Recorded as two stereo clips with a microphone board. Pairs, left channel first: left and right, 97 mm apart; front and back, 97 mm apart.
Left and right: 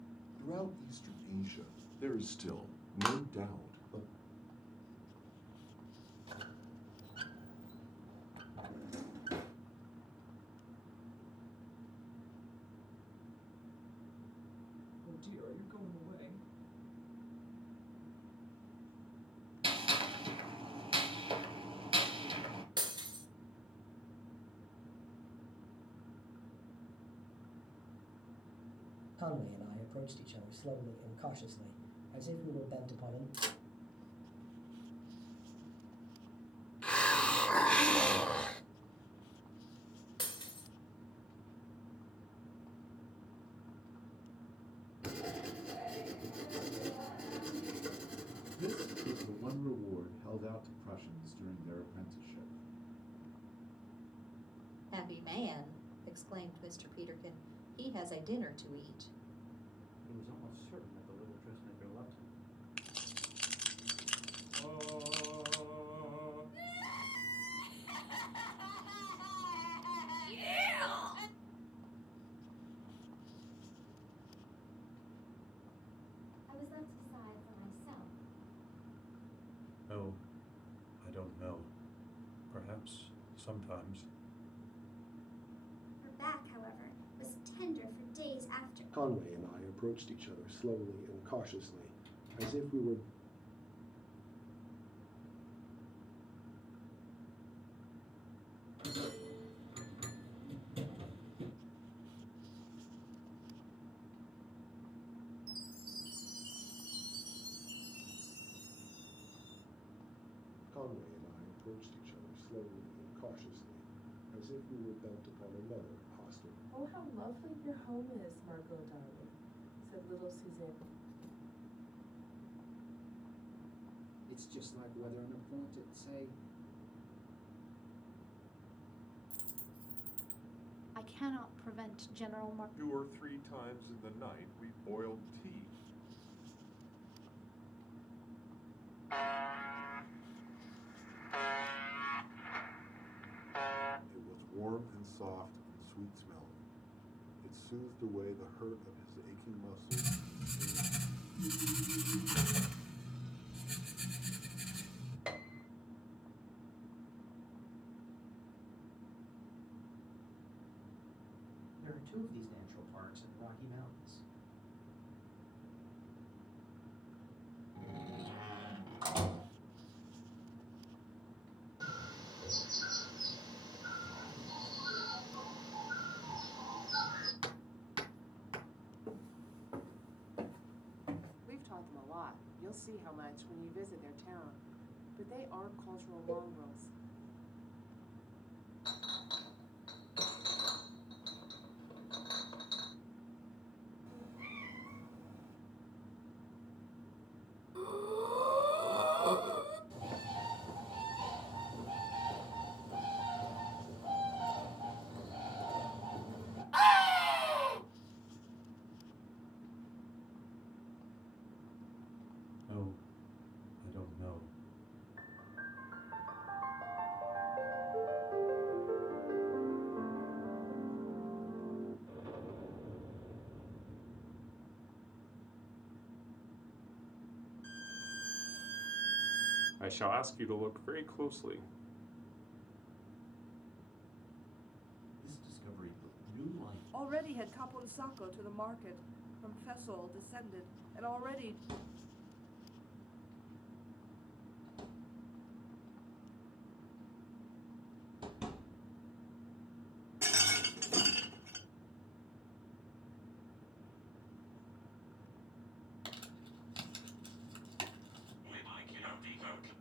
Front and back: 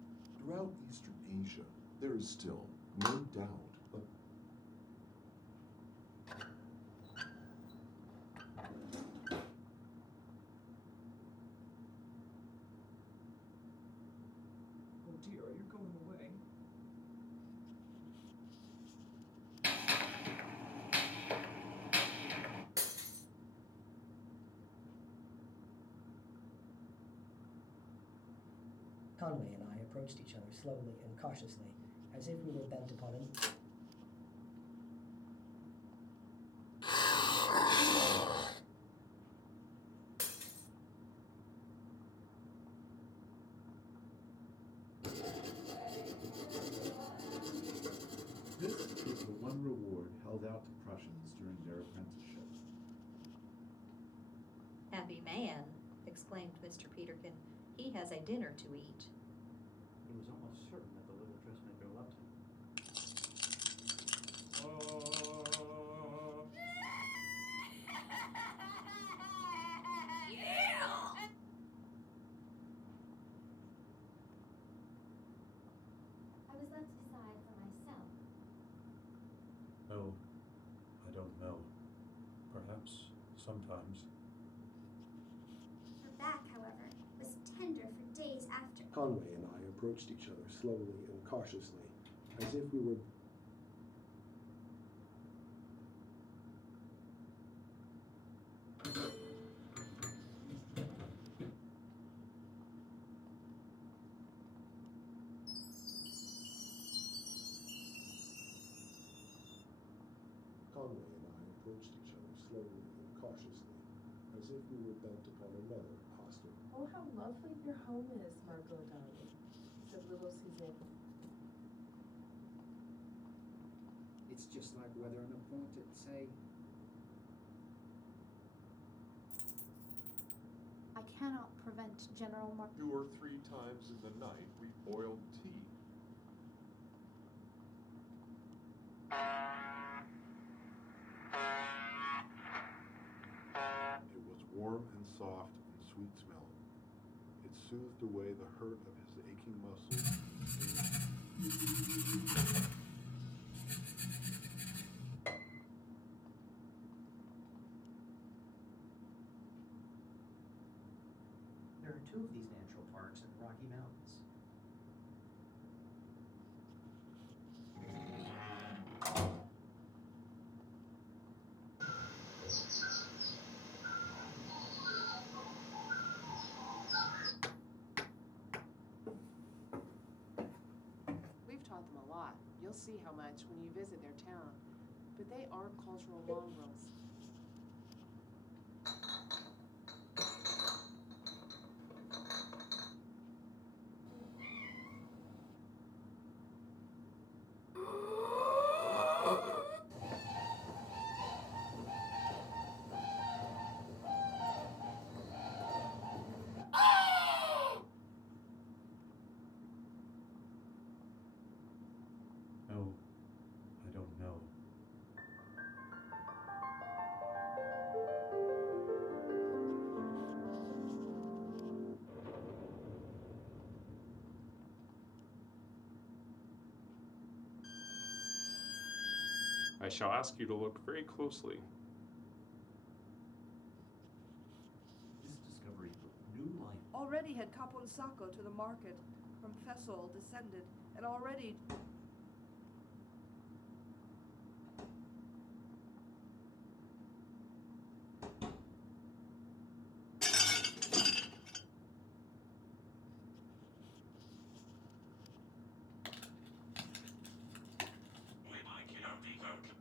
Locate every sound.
0.4 s a man speaking: 115° left, 1.6 m; by 4.0 s 130° right, 1.3 m
3.0 s a clap: straight behind, 0.6 m
6.3 s a squeak: 85° right, 0.7 m
8.7 s a drawer: 150° right, 1.7 m
15.0 s a man speaking: 120° right, 4.5 m
19.6 s a gunshot: 105° right, 1.7 m
22.8 s breaking glass: 130° right, 1.6 m
29.2 s a man speaking: 105° right, 3 m
33.3 s a crack: 105° right, 2.5 m
36.8 s a hiss: 15° left, 0.6 m
40.2 s breaking glass: 120° left, 1.7 m
45.0 s writing: 170° right, 1.6 m
48.5 s a man speaking: 115° right, 4.5 m
54.9 s a woman speaking: 110° right, 1.4 m
60.1 s a man speaking: 120° right, 1.3 m
62.8 s keys jangling: 15° left, 0.6 m
64.6 s singing: 125° right, 4.5 m
66.5 s crying: 75° left, 1.7 m
70.3 s a shout: 155° right, 1.5 m
76.5 s a woman speaking: 140° right, 3 m
79.9 s a man speaking: straight behind, 1.6 m
86.0 s a woman speaking: 50° left, 2 m
88.9 s a man speaking: 150° right, 0.9 m
92.0 s a microwave: 130° right, 3 m
98.8 s a bell: 100° right, 2.0 m
105.5 s a chime: 130° right, 4 m
110.7 s a man speaking: 165° right, 1.1 m
116.7 s a woman speaking: 140° right, 3.5 m
120.8 s a squeak: 165° right, 1.0 m
124.3 s a man speaking: 110° right, 5 m
129.3 s a dropped coin: 65° right, 0.5 m
130.9 s a woman speaking: 170° right, 0.8 m
132.8 s a man speaking: 150° left, 1.0 m
139.1 s a buzzer: 45° left, 0.8 m
144.1 s a man speaking: 110° right, 0.8 m
149.9 s writing: 15° right, 1.0 m
155.3 s a piano: 25° right, 0.8 m
161.8 s a man speaking: 120° right, 3.5 m
167.8 s a door slam: 125° right, 3.5 m
171.8 s a bird: 130° right, 1.7 m
177.4 s hammering: 115° right, 3 m
179.1 s footsteps: 140° right, 2 m; by 181.3 s 125° right, 3 m
181.5 s a woman speaking: 105° right, 0.7 m
186.3 s a cowbell: 100° right, 2 m
188.8 s a clink: 55° left, 1.0 m
194.1 s a cat meowing: 155° right, 1.6 m
197.8 s breathing: 75° right, 0.9 m
199.9 s a bird: 125° right, 4 m
206.7 s a scream: straight behind, 1.4 m
212.7 s a man speaking: 110° right, 2 m
215.2 s a piano: 140° right, 0.5 m
222.1 s an explosion: 125° right, 2.5 m
227.6 s a violin: 95° left, 1.4 m
229.8 s a man speaking: 105° right, 0.7 m
235.2 s a man speaking: 125° right, 3.5 m
236.9 s a woman speaking: 125° right, 0.7 m
241.7 s a thud: 120° right, 1.1 m
248.4 s a thud: 175° right, 1.8 m
250.2 s a rattle: 75° right, 0.7 m
256.1 s crumpling: 110° right, 2 m
258.4 s whispering: 125° right, 3 m